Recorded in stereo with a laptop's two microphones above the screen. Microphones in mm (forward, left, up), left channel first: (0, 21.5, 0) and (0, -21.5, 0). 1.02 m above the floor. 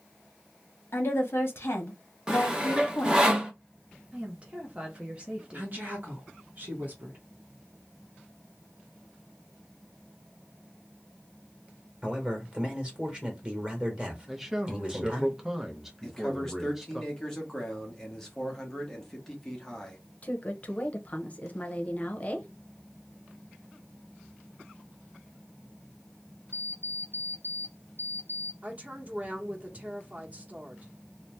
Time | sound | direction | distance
0.9 | a woman speaking | 60° left (ahead or behind) | 0.9 m
2.3 | sawing | 20° right (ahead or behind) | 0.6 m
4.1 | a woman speaking | 25° right (ahead or behind) | 0.7 m
5.5 | a woman speaking | 45° right (ahead or behind) | 1.0 m
12.0 | a man speaking | 25° right (ahead or behind) | 1.3 m
14.3 | a man speaking | 5° right (ahead or behind) | 0.6 m
16.0 | a man speaking | 10° left (ahead or behind) | 0.9 m
20.2 | a woman speaking | 30° left (ahead or behind) | 0.7 m
26.5 | an alarm clock | 55° right (ahead or behind) | 0.7 m
28.6 | a woman speaking | 35° right (ahead or behind) | 1.0 m